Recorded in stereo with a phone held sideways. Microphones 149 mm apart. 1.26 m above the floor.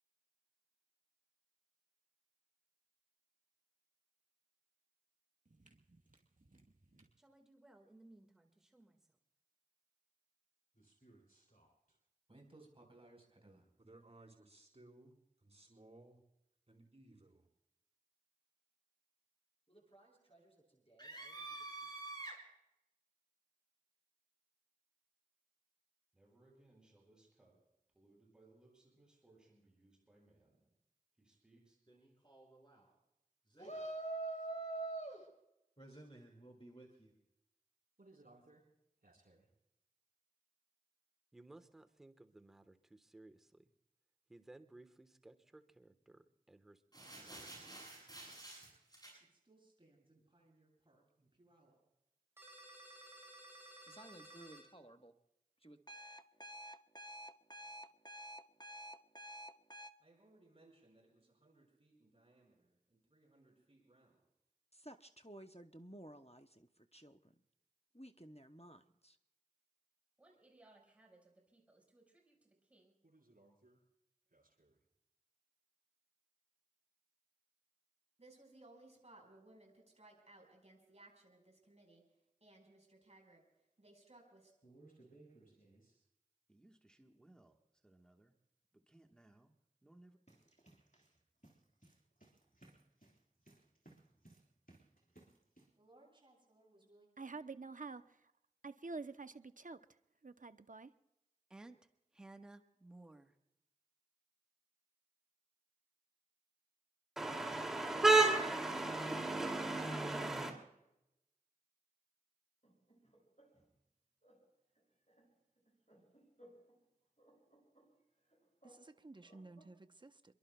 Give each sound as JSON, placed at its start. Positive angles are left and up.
{"t": 5.5, "sound": "footsteps", "side_deg": -60, "distance_m": 2.0}
{"t": 7.2, "sound": "a woman speaking", "side_deg": -5, "distance_m": 1.7}
{"t": 10.7, "sound": "a man speaking", "side_deg": 65, "distance_m": 2.5}
{"t": 12.3, "sound": "a man speaking", "side_deg": -40, "distance_m": 4.0}
{"t": 13.8, "sound": "a man speaking", "side_deg": -45, "distance_m": 4.5}
{"t": 19.7, "sound": "a man speaking", "side_deg": 40, "distance_m": 9.5}
{"t": 21.0, "sound": "a scream", "side_deg": 30, "distance_m": 5.0}
{"t": 26.1, "sound": "a man speaking", "side_deg": -5, "distance_m": 9.5}
{"t": 31.9, "sound": "a man speaking", "side_deg": 35, "distance_m": 6.0}
{"t": 33.6, "sound": "a shout", "side_deg": 55, "distance_m": 3.0}
{"t": 35.8, "sound": "a man speaking", "side_deg": 40, "distance_m": 2.0}
{"t": 38.0, "sound": "a man speaking", "side_deg": -85, "distance_m": 4.0}
{"t": 41.3, "sound": "a man speaking", "side_deg": 0, "distance_m": 1.1}
{"t": 46.9, "sound": "crumpling", "side_deg": 25, "distance_m": 9.0}
{"t": 49.2, "sound": "a woman speaking", "side_deg": -35, "distance_m": 7.5}
{"t": 52.4, "sound": "a ringtone", "side_deg": -15, "distance_m": 4.5}
{"t": 53.9, "sound": "a man speaking", "side_deg": 40, "distance_m": 1.2}
{"t": 55.9, "sound": "an alarm clock", "side_deg": 30, "distance_m": 0.6}
{"t": 60.0, "sound": "a man speaking", "side_deg": -40, "distance_m": 5.0}
{"t": 64.7, "sound": "a woman speaking", "side_deg": 45, "distance_m": 0.7}
{"t": 70.2, "sound": "a woman speaking", "side_deg": -10, "distance_m": 5.0}
{"t": 73.0, "sound": "a man speaking", "side_deg": -70, "distance_m": 8.5}
{"t": 78.2, "sound": "a woman speaking", "side_deg": -50, "distance_m": 5.0}
{"t": 84.6, "sound": "a man speaking", "side_deg": 70, "distance_m": 5.5}
{"t": 86.5, "sound": "a man speaking", "side_deg": 5, "distance_m": 1.3}
{"t": 90.3, "sound": "running footsteps", "side_deg": 50, "distance_m": 3.5}
{"t": 95.8, "sound": "a woman speaking", "side_deg": -35, "distance_m": 8.5}
{"t": 97.2, "sound": "a woman speaking", "side_deg": -60, "distance_m": 0.7}
{"t": 101.5, "sound": "a woman speaking", "side_deg": -5, "distance_m": 1.3}
{"t": 107.2, "sound": "a car horn", "side_deg": -5, "distance_m": 2.5}
{"t": 112.6, "sound": "laughter", "side_deg": 50, "distance_m": 6.5}
{"t": 118.6, "sound": "a woman speaking", "side_deg": -30, "distance_m": 0.8}